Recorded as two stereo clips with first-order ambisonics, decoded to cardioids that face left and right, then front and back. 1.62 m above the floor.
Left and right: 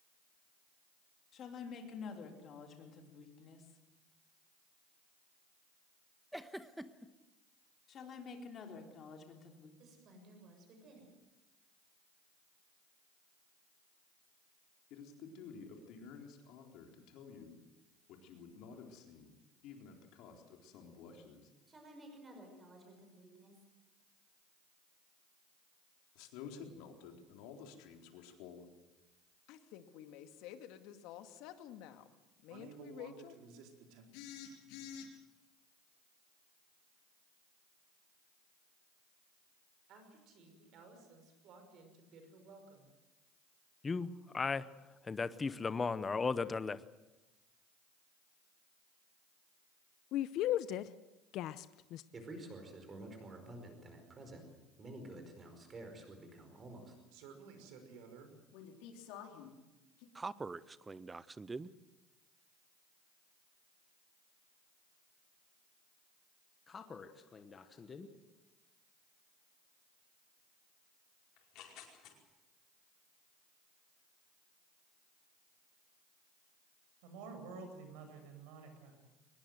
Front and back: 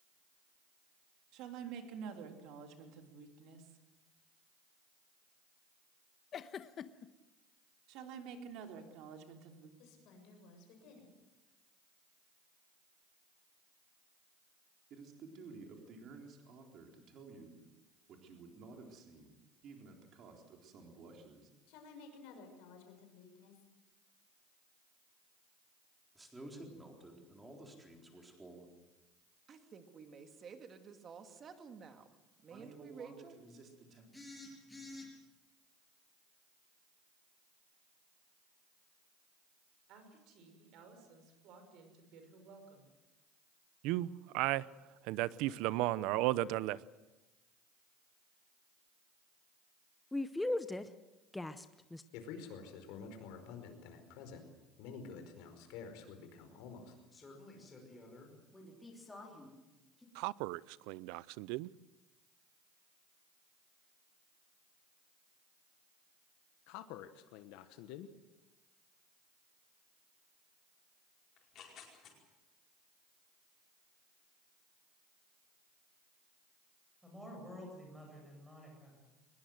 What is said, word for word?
Shall I make another acknowledgement of weakness? Shall I make another acknowledgement of weakness? The splendor was within. It is the duty of the earnest author to tell you what you would not have seen, even at the cost of some blushes. Shall I make another acknowledgement of weakness? The snows had melted, and all the streets were swollen. I think we may say that it is all settled now. Mayn't we, Rachel? To resist the temptation. After tea, the Allisons flocked in to bid her welcome. You, I, and that thief Lamont are all that are left. Refused it? Gasped Mister If resources were much more abundant than at present, many goods now scarce would become almost. Certainly, said the other. When the thief saw him, he... Copper, exclaimed Oxenden. Copper, exclaimed Oxenden. A more worldly mother than Monica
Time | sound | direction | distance
1.3 | a woman speaking | 145° left | 3.5 m
6.3 | a giggle | 5° right | 0.8 m
7.9 | a woman speaking | 150° left | 3.5 m
9.8 | a woman speaking | 35° right | 7.5 m
14.9 | a man speaking | 130° left | 3.5 m
21.7 | a woman speaking | 15° right | 5 m
26.1 | a man speaking | 95° left | 4 m
29.5 | a woman speaking | 115° left | 2 m
32.5 | a man speaking | 120° right | 4.5 m
34.1 | a phone buzzing | 85° left | 5 m
39.9 | a woman speaking | 140° right | 6 m
43.8 | a man speaking | 165° left | 0.7 m
50.1 | a woman speaking | 80° left | 0.6 m
52.1 | a man speaking | 20° right | 5 m
57.1 | a man speaking | 75° right | 5.5 m
58.5 | a woman speaking | 80° left | 4.5 m
60.1 | a man speaking | 170° right | 0.6 m
66.7 | a man speaking | 20° left | 1.2 m
71.4 | tearing paper | 50° left | 5 m
77.0 | a man speaking | 90° right | 8 m